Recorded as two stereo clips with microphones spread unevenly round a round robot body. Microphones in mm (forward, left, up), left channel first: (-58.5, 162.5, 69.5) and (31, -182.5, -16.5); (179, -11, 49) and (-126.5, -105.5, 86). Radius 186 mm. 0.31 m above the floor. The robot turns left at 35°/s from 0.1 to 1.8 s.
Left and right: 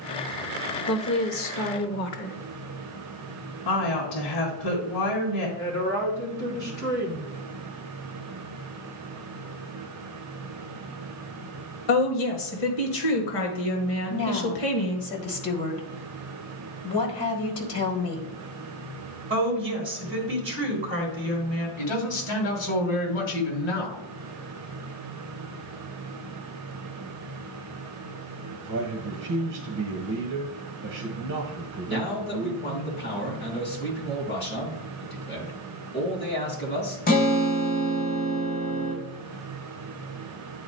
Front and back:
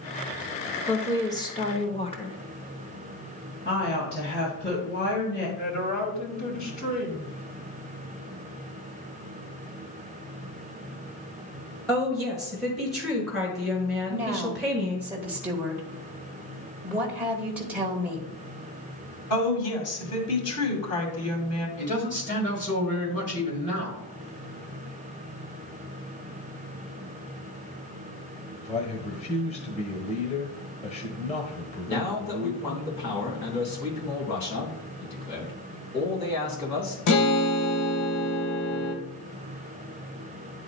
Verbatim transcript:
Lovely as starry water. I ought to have put wire net better out into the stream. Oh, yes, if it be true, cried the young man, now, he shall pay me, said the steward. What have you to tell me? Oh, yes, if it be true, cried the young man. It doesn't stand out so very much even now. If I had refused to be a leader, I should not have prevented. Now that we've won the power and are sweeping all Russia, he declared, all they ask of us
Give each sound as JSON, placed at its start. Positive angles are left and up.
{"t": 0.9, "sound": "a woman speaking", "azimuth_deg": 85, "distance_m": 1.0}
{"t": 3.6, "sound": "a woman speaking", "azimuth_deg": 70, "distance_m": 2.0}
{"t": 5.6, "sound": "a woman speaking", "azimuth_deg": 15, "distance_m": 2.5}
{"t": 11.9, "sound": "a woman speaking", "azimuth_deg": 105, "distance_m": 2.5}
{"t": 14.1, "sound": "a woman speaking", "azimuth_deg": 105, "distance_m": 1.7}
{"t": 19.3, "sound": "a woman speaking", "azimuth_deg": -10, "distance_m": 2.5}
{"t": 21.8, "sound": "a man speaking", "azimuth_deg": 80, "distance_m": 3.5}
{"t": 28.6, "sound": "a man speaking", "azimuth_deg": -45, "distance_m": 1.5}
{"t": 31.9, "sound": "a man speaking", "azimuth_deg": 40, "distance_m": 3.5}
{"t": 37.1, "sound": "a guitar", "azimuth_deg": 35, "distance_m": 1.3}